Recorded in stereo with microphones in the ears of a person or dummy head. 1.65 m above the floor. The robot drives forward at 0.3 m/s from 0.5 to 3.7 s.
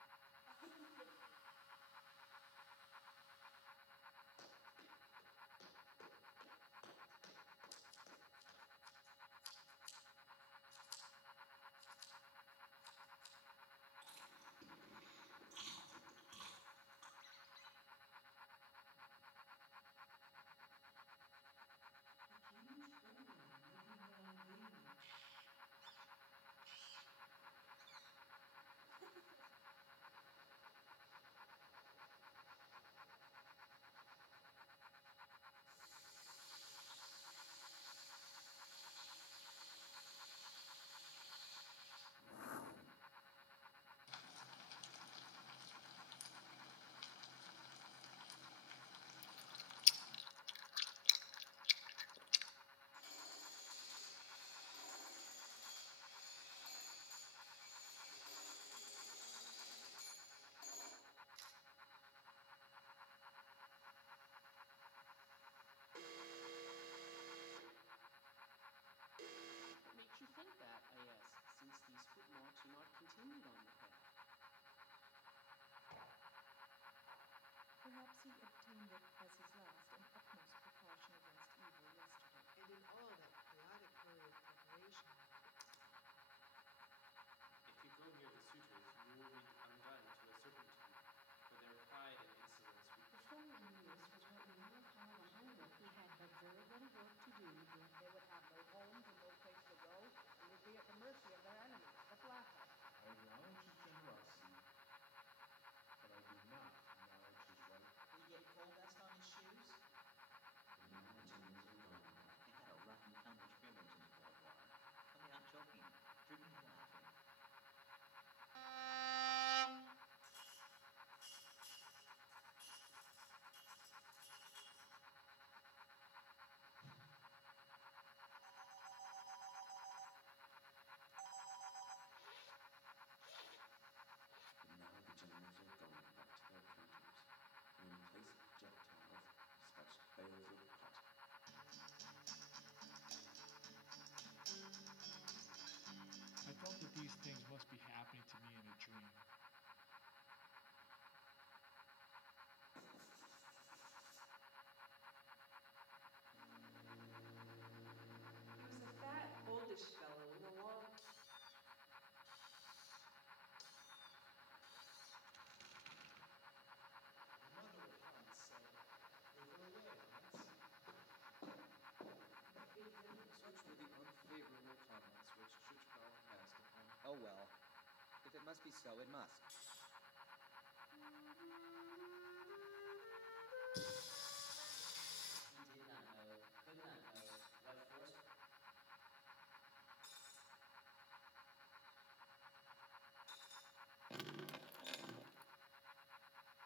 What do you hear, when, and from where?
0.5 s laughter: 10° left (ahead or behind), 2.5 m
4.4 s running footsteps: 65° left (ahead or behind), 6 m; by 8.6 s 70° left (ahead or behind), 5.5 m
7.7 s scissors: 65° left (ahead or behind), 3 m
14.0 s chewing: 5° right (ahead or behind), 7.5 m
17.2 s a ringtone: 70° left (ahead or behind), 3.5 m
22.3 s a woman speaking: 30° left (ahead or behind), 6.5 m
25.0 s a bird: 60° right (ahead or behind), 1.7 m
28.9 s laughter: 60° right (ahead or behind), 0.6 m
35.7 s a running tap: 45° left (ahead or behind), 8 m
42.2 s a whoosh: 75° left (ahead or behind), 0.6 m
44.1 s frying: 45° left (ahead or behind), 1.0 m
49.2 s chewing: 40° left (ahead or behind), 0.6 m
52.9 s hammering: 65° left (ahead or behind), 6.5 m
61.4 s a camera shutter: 65° right (ahead or behind), 2 m
66.0 s an alarm: 45° right (ahead or behind), 1.1 m
69.8 s a woman speaking: 15° left (ahead or behind), 0.8 m
75.9 s a pop: 75° left (ahead or behind), 6.5 m
77.8 s a woman speaking: 5° right (ahead or behind), 0.7 m
82.6 s a woman speaking: 65° left (ahead or behind), 0.8 m
85.6 s a finger snap: 60° left (ahead or behind), 1.2 m
87.7 s a man speaking: 75° left (ahead or behind), 2.0 m
93.1 s a woman speaking: centre (ahead or behind), 3 m
95.8 s a woman speaking: 30° right (ahead or behind), 0.9 m
98.0 s a woman speaking: 5° left (ahead or behind), 0.8 m
103.0 s a man speaking: 40° left (ahead or behind), 1.7 m
108.1 s a man speaking: 20° left (ahead or behind), 4 m
110.8 s a man speaking: 5° right (ahead or behind), 7.5 m
112.5 s a man speaking: centre (ahead or behind), 1.8 m
118.5 s a violin: 75° right (ahead or behind), 0.5 m
120.2 s a clink: 65° left (ahead or behind), 9 m
126.8 s a whoosh: 75° left (ahead or behind), 3.5 m
128.3 s a phone ringing: 40° right (ahead or behind), 1.1 m
132.1 s a zipper: 65° left (ahead or behind), 0.9 m
134.6 s a man speaking: 60° left (ahead or behind), 1.9 m
141.5 s a guitar: 65° right (ahead or behind), 1.7 m
146.4 s a man speaking: 45° left (ahead or behind), 0.9 m
152.8 s writing: 45° left (ahead or behind), 8.5 m
156.3 s a microwave: 25° left (ahead or behind), 0.5 m
158.6 s a woman speaking: 20° right (ahead or behind), 4.5 m
161.0 s a squeak: 65° left (ahead or behind), 1.7 m
165.3 s a squeak: 40° right (ahead or behind), 2.0 m
167.4 s a man speaking: 85° left, 3.5 m
170.3 s footsteps: 60° left (ahead or behind), 3 m; by 174.3 s 40° left (ahead or behind), 7 m
173.3 s a man speaking: 65° left (ahead or behind), 1.9 m
177.0 s a man speaking: 20° right (ahead or behind), 0.5 m
179.5 s cutlery clinking: 60° left (ahead or behind), 3 m
180.9 s a flute: 65° left (ahead or behind), 0.7 m
183.7 s singing: 65° left (ahead or behind), 8 m
185.5 s a man speaking: 15° right (ahead or behind), 6 m
187.2 s cutlery clinking: 65° left (ahead or behind), 3 m
194.1 s dripping: centre (ahead or behind), 0.6 m